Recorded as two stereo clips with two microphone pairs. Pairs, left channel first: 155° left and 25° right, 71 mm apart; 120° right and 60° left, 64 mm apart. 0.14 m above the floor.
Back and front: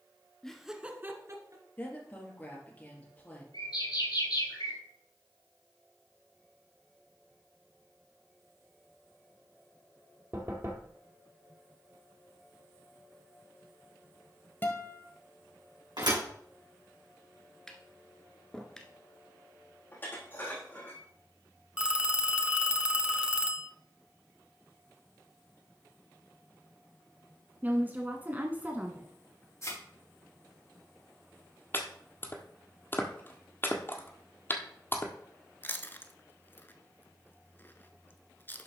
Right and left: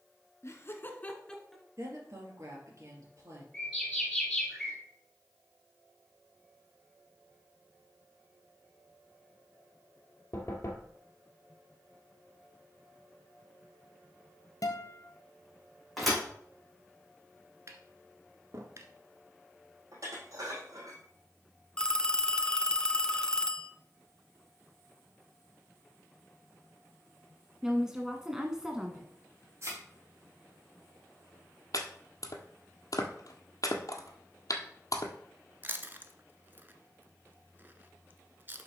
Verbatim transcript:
Then the phonograph began to play. No, Mister Watson, I'm set on this.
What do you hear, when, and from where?
0.4 s laughter: 125° right, 1.5 m; by 1.6 s 30° right, 1.7 m
1.8 s a woman speaking: 90° left, 4 m
3.5 s a bird: 155° left, 3 m
10.3 s knocking: 75° right, 2 m
14.6 s a guitar: 140° right, 1.6 m
16.0 s a thud: 30° right, 3.5 m
17.7 s tapping: 75° left, 1.2 m
19.9 s dishes clattering: 95° left, 4 m
21.8 s a phone ringing: 75° right, 0.6 m
27.6 s a woman speaking: 5° right, 1.1 m
29.6 s a thud: 110° left, 5 m
31.7 s chopping: 145° right, 1.3 m
35.6 s chewing: 110° left, 0.8 m